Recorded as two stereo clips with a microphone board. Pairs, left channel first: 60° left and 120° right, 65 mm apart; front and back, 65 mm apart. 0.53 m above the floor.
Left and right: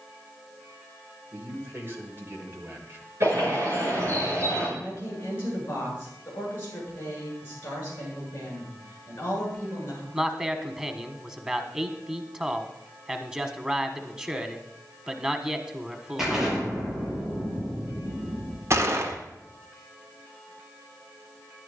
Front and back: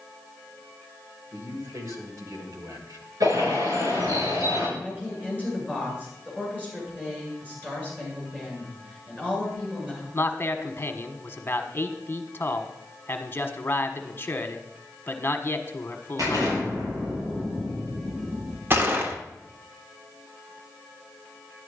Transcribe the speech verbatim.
The youth hastened to get into action. Checking into the box, the orchestra played the Star-Spangled Banner, and all the people know. My fair companion was about eight feet tall, having just arrived at maturity, but not yet to her full height.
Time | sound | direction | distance
1.3 | a man speaking | 170° right | 2.5 m
3.2 | a bird | 165° right | 8 m
4.8 | a woman speaking | 115° left | 8 m
10.1 | a man speaking | 45° right | 1.3 m
16.2 | an explosion | 160° left | 6 m
18.7 | a gunshot | 135° right | 1.3 m